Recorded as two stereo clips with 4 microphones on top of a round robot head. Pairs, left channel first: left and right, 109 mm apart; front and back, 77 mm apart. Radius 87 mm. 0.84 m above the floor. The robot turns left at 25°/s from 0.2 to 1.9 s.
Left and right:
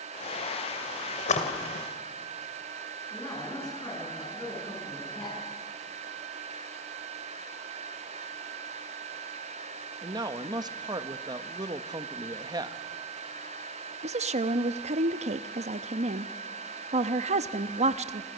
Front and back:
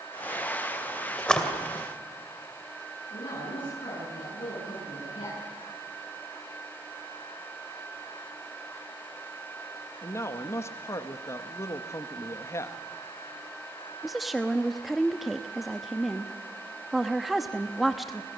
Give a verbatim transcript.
No, non si può bloccare, lo vuoi concludere? And now I must part with that little company I have. Missus Sherwin was cutting the cake as I came in, while her husband watched with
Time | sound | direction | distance
1.2 | a splash | 85° left | 2.5 m
3.1 | a man speaking | 20° left | 9.5 m
10.0 | a man speaking | 45° right | 1.4 m
14.0 | a woman speaking | 90° right | 1.0 m